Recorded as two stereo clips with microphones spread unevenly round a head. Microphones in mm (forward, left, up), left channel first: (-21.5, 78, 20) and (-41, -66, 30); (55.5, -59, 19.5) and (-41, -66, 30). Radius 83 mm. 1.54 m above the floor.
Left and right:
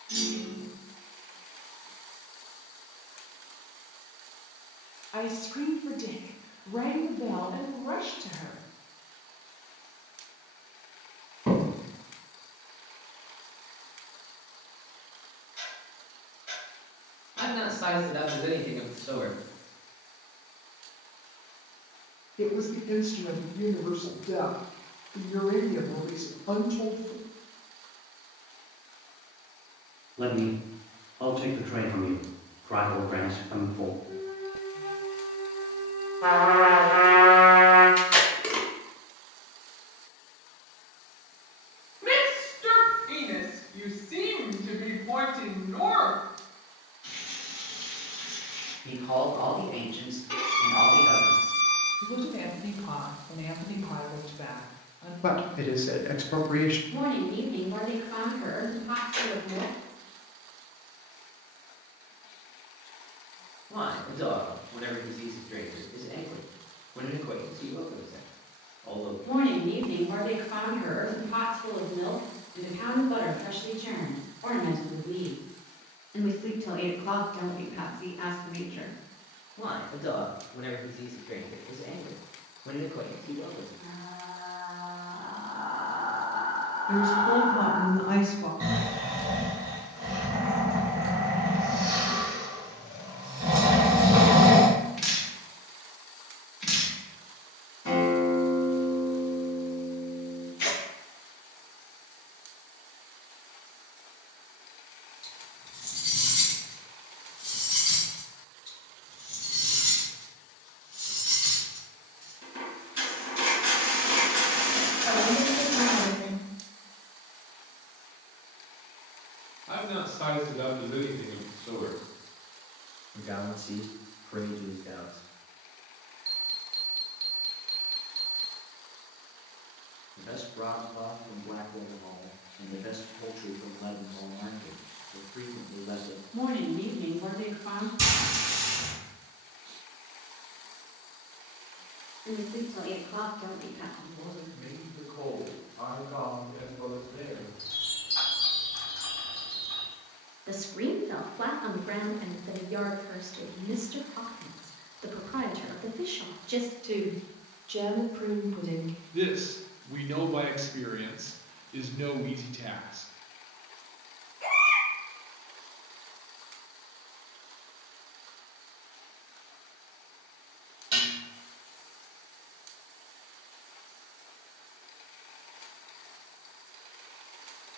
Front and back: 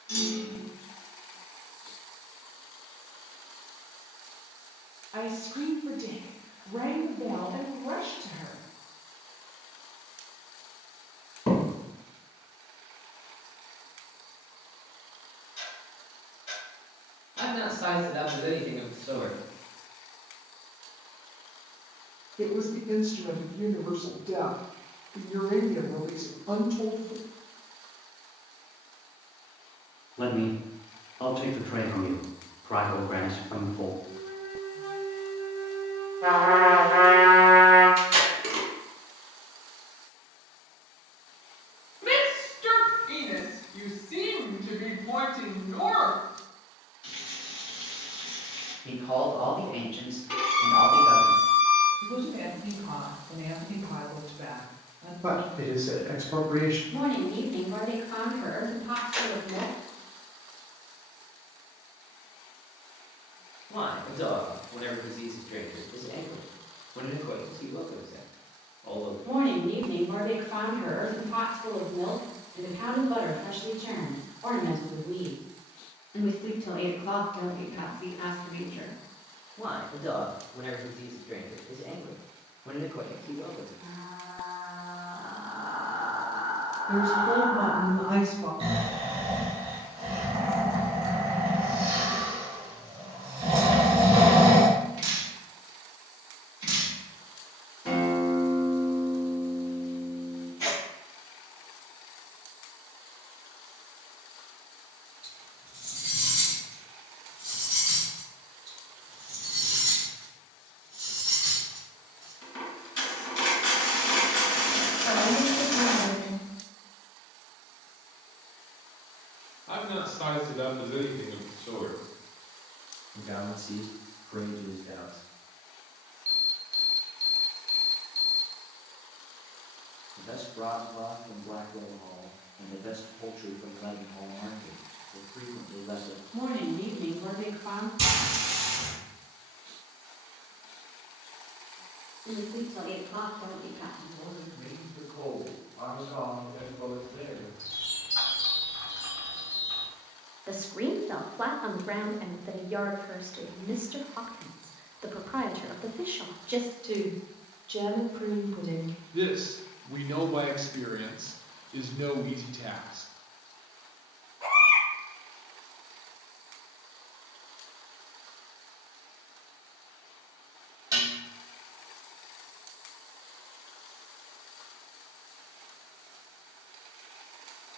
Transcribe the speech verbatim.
I screamed for Dick, rang the bell, and rushed to her. I've not sized it up as anything of the sort. It was the instrument of universal death. The uranium releasing untold... Let me... I'll take the tray from you. Pride holograms coming forward. Mister Penis, you seem to be pointing north. He called all the ancients and all the others. It was with Anthony Pye, when Anthony Pye looked back. But it is an expropriation. Morning and evening, Bardic found her, the pot full of milk. Why, a dog, whenever he sees a stranger, is angry. When an acquaintance, he welcomes them. Although... Morning and evening, Bardic found her earthen pots full of milk and a pound of butter freshly churned, ornamented with leaves. And we sleep till eight o'clock, don't we, Patsy? asked the Major. Why, a dog, whenever he sees a stranger, is angry. When an acquaintance, he welcomes him. There's cold water in the icebox. I've not sized it up as anything of the sort. Galaxy, prey to his doubts. The best broadcloth from Blackwell Hall and the best poultry from Leadenhall Market were frequently left at morning and evening where they found. And we sleep till eight o'clock, don't we, Patsy? Wasn't made for cold. Aragog as well as there. The screen fell flat on the ground, and within a yard of her stood Mister Hopkins, the proprietor of the fish shop, just to jam and prune pudding. This, we know by experience, is no easy task.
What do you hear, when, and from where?
0.1 s a clunk: 60° right, 0.7 m
5.1 s a woman speaking: 145° left, 0.5 m
11.5 s a thud: 20° right, 1.8 m
15.6 s ticking: straight ahead, 1.1 m
17.4 s a man speaking: 160° right, 0.9 m
22.4 s a woman speaking: 110° left, 0.7 m
30.2 s a man speaking: 35° right, 1.0 m
34.0 s a flute: 20° left, 1.0 m
36.2 s a trumpet: 145° left, 1.5 m
38.0 s tape being pulled: 160° left, 0.6 m
42.0 s a shout: 5° left, 1.2 m
47.0 s a running tap: 10° right, 1.0 m
48.8 s a man speaking: 45° left, 1.3 m
50.3 s a violin: 20° left, 1.9 m
52.0 s a woman speaking: 140° left, 0.6 m
55.2 s a man speaking: 110° left, 0.5 m
56.9 s a woman speaking: 20° left, 1.5 m
59.0 s tape being pulled: 100° right, 0.7 m
63.7 s a man speaking: straight ahead, 0.8 m
69.2 s a woman speaking: 115° left, 1.4 m
76.1 s a woman speaking: 35° left, 0.6 m
79.6 s a man speaking: 65° left, 0.5 m
83.8 s frying: 115° left, 1.6 m
86.9 s a woman speaking: 100° left, 0.9 m
88.6 s snoring: 165° right, 1.2 m
95.0 s dripping: 175° left, 0.8 m
97.8 s a guitar: 40° left, 1.7 m
100.6 s tearing paper: 75° left, 0.6 m
105.2 s cutlery clinking: 125° left, 0.6 m
108.7 s cutlery clinking: 120° left, 1.1 m
112.4 s a dropped coin: 35° right, 1.8 m
115.0 s a woman speaking: 15° right, 1.2 m
119.7 s a man speaking: 5° left, 0.9 m
123.1 s a man speaking: 165° left, 1.1 m
126.3 s an alarm: 120° right, 0.6 m
130.2 s a man speaking: 80° left, 0.6 m
136.3 s a woman speaking: 105° left, 1.5 m
138.0 s frying: 165° right, 1.3 m
142.2 s a woman speaking: 125° left, 1.0 m
144.0 s a man speaking: 50° left, 1.3 m
146.6 s a chime: 110° left, 1.9 m
150.5 s a woman speaking: 100° right, 0.6 m
156.8 s a woman speaking: 140° right, 0.7 m
159.1 s a man speaking: 140° right, 0.5 m
164.4 s a baby crying: 110° left, 1.9 m
170.9 s dishes clattering: 140° right, 0.8 m